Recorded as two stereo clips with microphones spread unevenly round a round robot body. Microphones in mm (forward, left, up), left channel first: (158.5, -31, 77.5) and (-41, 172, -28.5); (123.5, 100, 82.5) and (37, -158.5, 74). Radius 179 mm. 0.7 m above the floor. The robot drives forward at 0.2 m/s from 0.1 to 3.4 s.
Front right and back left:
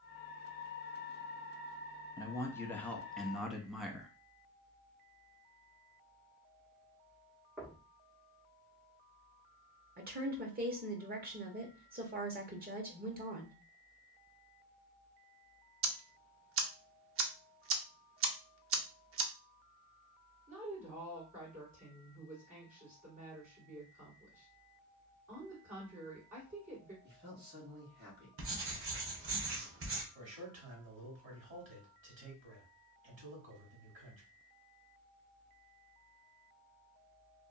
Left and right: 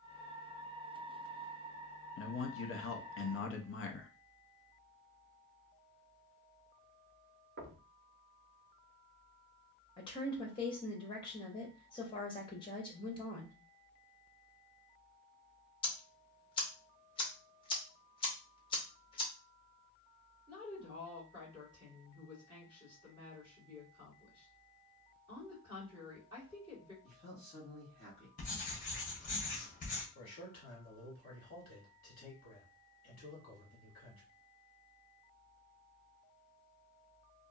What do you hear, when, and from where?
2.2 s a man speaking: 50° left, 0.8 m; by 4.1 s 70° left, 0.7 m
7.6 s knocking: 150° right, 0.5 m
10.0 s a woman speaking: 140° left, 0.9 m
15.8 s ticking: 145° left, 0.5 m
20.5 s a woman speaking: straight behind, 2 m
27.0 s a man speaking: 135° left, 1.6 m
28.4 s writing: 135° left, 0.9 m
30.1 s a man speaking: 125° left, 1.7 m